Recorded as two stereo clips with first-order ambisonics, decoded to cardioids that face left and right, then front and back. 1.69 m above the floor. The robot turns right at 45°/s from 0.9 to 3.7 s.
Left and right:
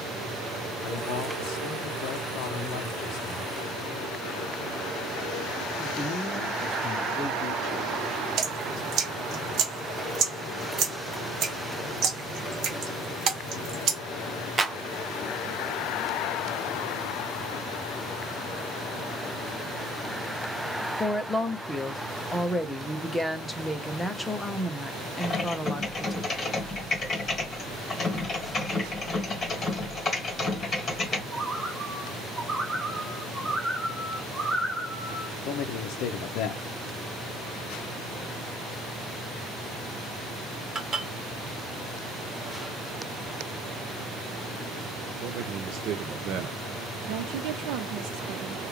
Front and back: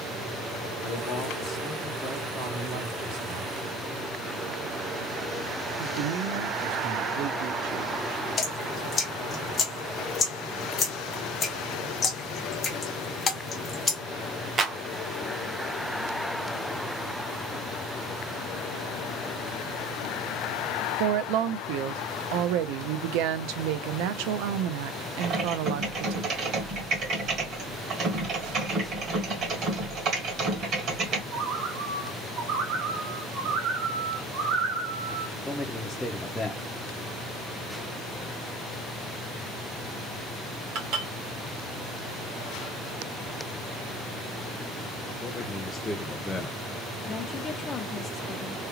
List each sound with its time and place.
0.8 s a man speaking: 45° left, 1.5 m; by 3.5 s 160° left, 1.5 m
5.8 s a man speaking: 160° left, 0.9 m
8.4 s dripping: 60° right, 1.0 m
14.6 s a clap: 150° right, 0.6 m
21.0 s a woman speaking: 175° left, 0.6 m
25.2 s typing on a keyboard: 150° left, 1.8 m
31.3 s a bird: 165° right, 1.2 m
35.5 s a man speaking: 85° left, 0.5 m
40.8 s dishes clattering: 160° right, 2.0 m
45.2 s a man speaking: 80° right, 0.5 m
47.0 s a woman speaking: 70° right, 0.7 m